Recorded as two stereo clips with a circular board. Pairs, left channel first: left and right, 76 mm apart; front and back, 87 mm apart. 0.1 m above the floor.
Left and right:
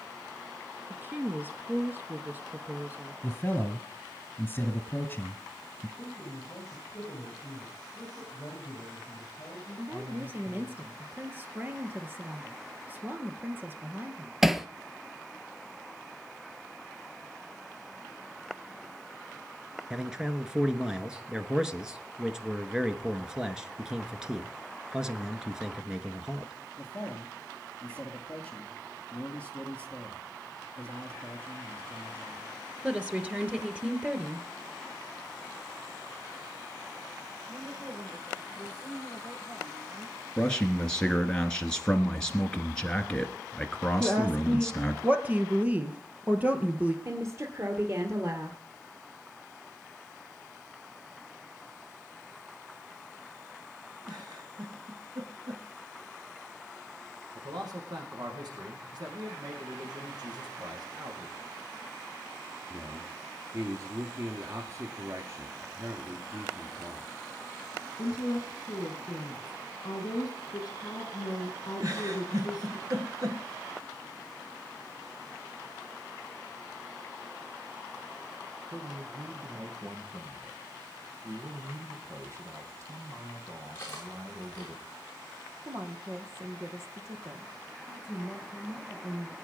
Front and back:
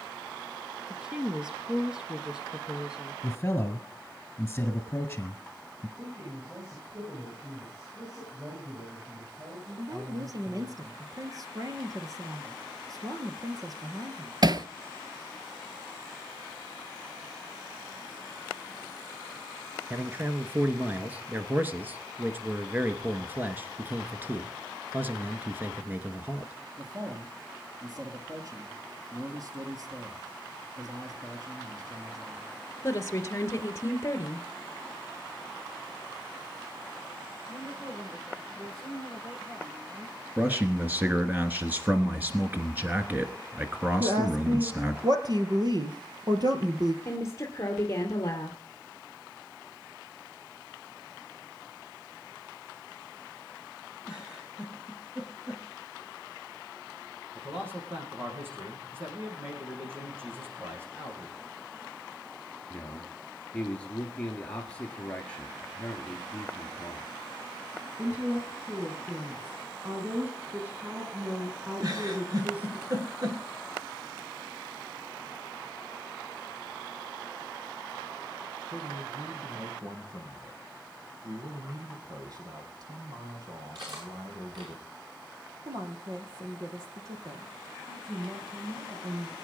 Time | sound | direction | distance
0.9 | a woman speaking | 110° right | 1.3 m
3.2 | a man speaking | 50° left | 1.5 m
6.0 | a man speaking | 135° left | 8.5 m
9.8 | a woman speaking | 150° right | 1.8 m
14.4 | hammering | 175° right | 0.6 m
19.9 | a man speaking | 160° right | 1.1 m
26.8 | a man speaking | 155° left | 2.5 m
32.8 | a woman speaking | 30° right | 1.5 m
37.5 | a woman speaking | 130° right | 7.5 m
40.4 | a man speaking | 150° left | 1.1 m
44.0 | a woman speaking | 155° right | 2 m
47.0 | a woman speaking | 50° right | 1.9 m
54.0 | a giggle | 100° right | 5 m
57.4 | a man speaking | 115° right | 6 m
62.7 | a man speaking | 70° right | 2 m
68.0 | a woman speaking | 120° left | 4.5 m
71.8 | a giggle | 130° right | 3.5 m
78.7 | a man speaking | 135° right | 3.5 m
83.8 | cutlery clinking | 145° left | 7 m
85.7 | a woman speaking | 140° right | 2.5 m
87.9 | a woman speaking | 175° right | 7 m